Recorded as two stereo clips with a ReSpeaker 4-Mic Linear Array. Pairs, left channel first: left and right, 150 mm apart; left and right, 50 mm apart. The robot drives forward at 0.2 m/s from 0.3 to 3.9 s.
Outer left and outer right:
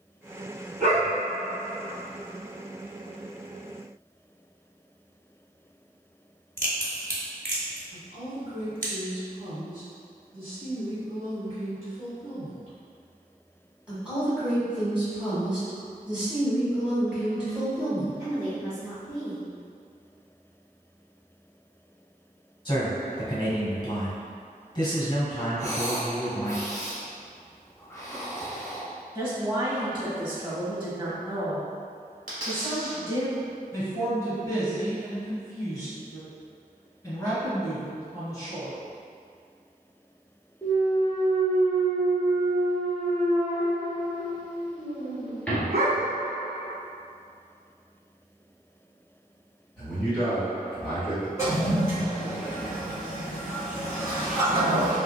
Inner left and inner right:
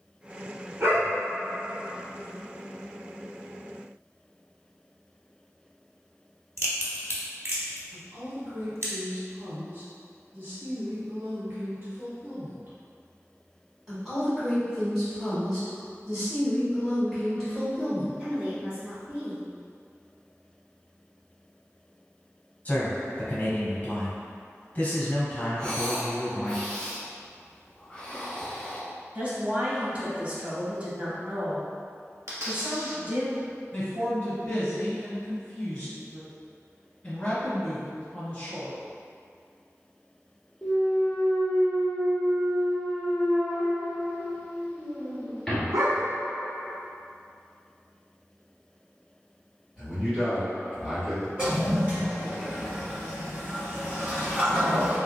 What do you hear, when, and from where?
0.8 s a dog barking: 50° right (ahead or behind), 1.8 m
6.6 s a crack: 70° right (ahead or behind), 0.9 m
7.9 s a woman speaking: 45° right (ahead or behind), 1.3 m
13.9 s a woman speaking: 5° right (ahead or behind), 1.8 m
18.2 s a woman speaking: 25° right (ahead or behind), 1.9 m
22.6 s a man speaking: 30° left (ahead or behind), 1.2 m
25.6 s breathing: 20° left (ahead or behind), 0.7 m
29.1 s a woman speaking: 30° right (ahead or behind), 1.1 m
32.3 s a dropped coin: 65° right (ahead or behind), 1.2 m
33.7 s a man speaking: 20° left (ahead or behind), 1.1 m
40.6 s a clunk: 10° left (ahead or behind), 1.1 m
45.7 s a dog barking: 75° right (ahead or behind), 0.8 m
49.8 s a man speaking: centre (ahead or behind), 2.0 m
51.4 s a toilet flushing: 20° right (ahead or behind), 2.0 m